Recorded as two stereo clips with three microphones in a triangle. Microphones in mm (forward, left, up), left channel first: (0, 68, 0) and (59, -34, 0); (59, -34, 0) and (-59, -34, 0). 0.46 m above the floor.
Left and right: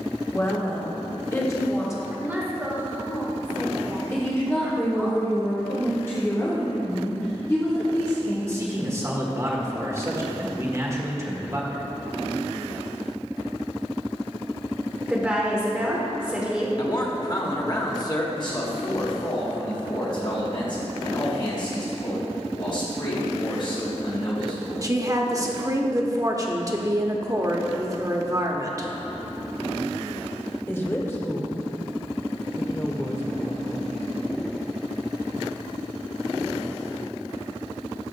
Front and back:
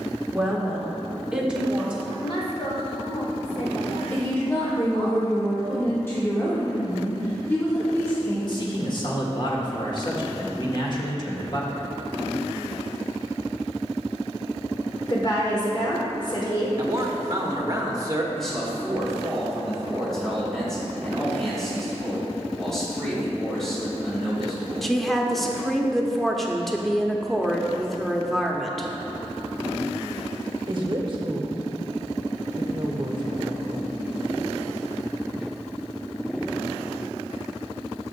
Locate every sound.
0.3 s a woman speaking: 110° left, 1.3 m
2.1 s a woman speaking: 10° left, 1.7 m
4.1 s a woman speaking: 60° left, 1.2 m
8.5 s a man speaking: 5° right, 1.3 m
15.1 s a woman speaking: 20° left, 1.3 m
16.8 s a man speaking: 145° left, 1.1 m
18.3 s a man speaking: 85° left, 2.5 m
24.8 s a woman speaking: 85° right, 0.8 m
30.7 s a woman speaking: straight behind, 1.1 m